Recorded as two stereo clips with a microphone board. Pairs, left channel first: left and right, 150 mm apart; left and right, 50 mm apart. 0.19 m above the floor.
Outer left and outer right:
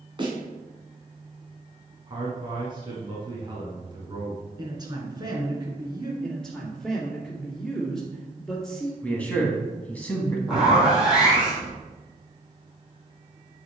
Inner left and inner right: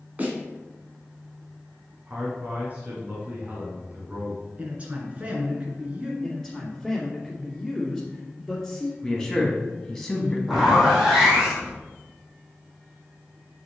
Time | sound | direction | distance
0.2 | a snare drum | 35° right (ahead or behind) | 2 m
2.1 | a man speaking | 35° right (ahead or behind) | 1.6 m
4.6 | a man speaking | 30° right (ahead or behind) | 2.5 m
6.2 | a man speaking | 5° left (ahead or behind) | 2.5 m
9.0 | a man speaking | 10° left (ahead or behind) | 1.7 m
10.5 | a zipper | 5° right (ahead or behind) | 3 m